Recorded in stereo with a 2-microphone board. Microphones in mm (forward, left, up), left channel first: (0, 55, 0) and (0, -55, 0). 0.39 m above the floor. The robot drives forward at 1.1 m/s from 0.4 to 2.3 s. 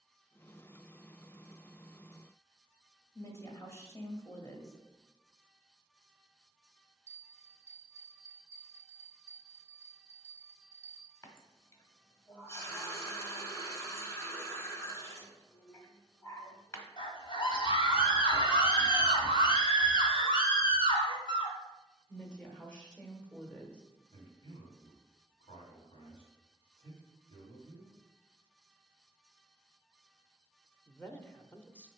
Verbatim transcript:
Lydia, how shameful it is. Lydia, how shameful it is. And you know, cry all cries. Take your little. Then it happened.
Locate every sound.
3.1 s a woman speaking: 30° left (ahead or behind), 1.7 m
7.1 s a bell: 30° left (ahead or behind), 4 m
11.2 s a running tap: 25° left (ahead or behind), 1.4 m
17.0 s a scream: 55° left (ahead or behind), 2.5 m
22.1 s a woman speaking: 10° left (ahead or behind), 1.4 m
24.1 s a man speaking: 50° left (ahead or behind), 2.5 m
30.9 s a man speaking: 20° left (ahead or behind), 0.8 m